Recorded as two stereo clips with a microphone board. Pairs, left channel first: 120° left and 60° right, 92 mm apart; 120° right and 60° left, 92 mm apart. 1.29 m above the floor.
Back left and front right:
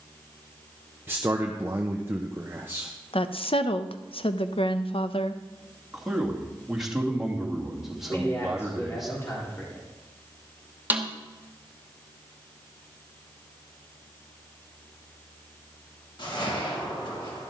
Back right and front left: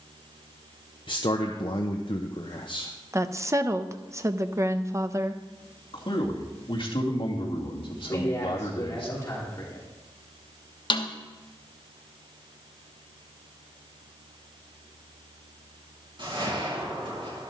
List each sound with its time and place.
1.1 s a man speaking: 125° right, 0.9 m
3.1 s a woman speaking: 115° left, 0.7 m
5.9 s a man speaking: 150° right, 2.5 m
8.1 s a man speaking: straight behind, 3.5 m
10.9 s a snare drum: 130° right, 1.1 m
16.2 s a whoosh: 90° left, 2.5 m